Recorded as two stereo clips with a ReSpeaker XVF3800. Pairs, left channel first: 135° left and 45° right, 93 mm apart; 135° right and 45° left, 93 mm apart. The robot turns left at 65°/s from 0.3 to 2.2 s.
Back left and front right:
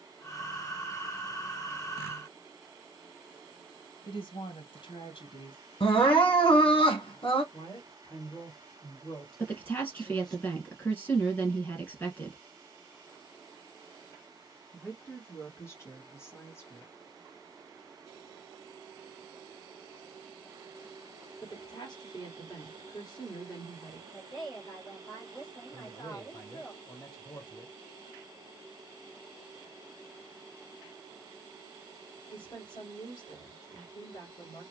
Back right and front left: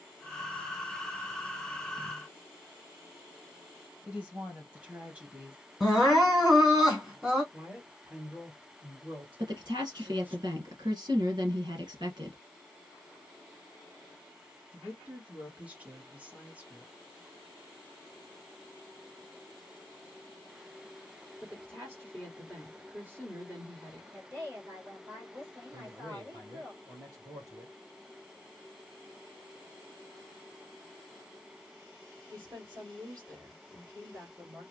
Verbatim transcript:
It is one of the tragedies. What? And growth and growth. But the catastrophe at the bank occurred sooner than he had expected. Victor drew up his chair beside her. But the catastrophe at the bank occurred sooner than he had expected. Today, as I went by whistling, I saw a little girl. Or next door to it. He spent some years there and came back remarkably.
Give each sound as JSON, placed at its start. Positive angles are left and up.
{"t": 4.0, "sound": "a woman speaking", "azimuth_deg": 115, "distance_m": 2.5}
{"t": 5.8, "sound": "crying", "azimuth_deg": 125, "distance_m": 2.0}
{"t": 7.5, "sound": "a woman speaking", "azimuth_deg": 115, "distance_m": 2.5}
{"t": 9.4, "sound": "a woman speaking", "azimuth_deg": 75, "distance_m": 2.0}
{"t": 14.7, "sound": "a woman speaking", "azimuth_deg": 105, "distance_m": 1.6}
{"t": 21.4, "sound": "a woman speaking", "azimuth_deg": 100, "distance_m": 2.5}
{"t": 24.1, "sound": "a woman speaking", "azimuth_deg": 105, "distance_m": 2.5}
{"t": 25.7, "sound": "a man speaking", "azimuth_deg": 90, "distance_m": 2.5}
{"t": 32.3, "sound": "a woman speaking", "azimuth_deg": 100, "distance_m": 3.5}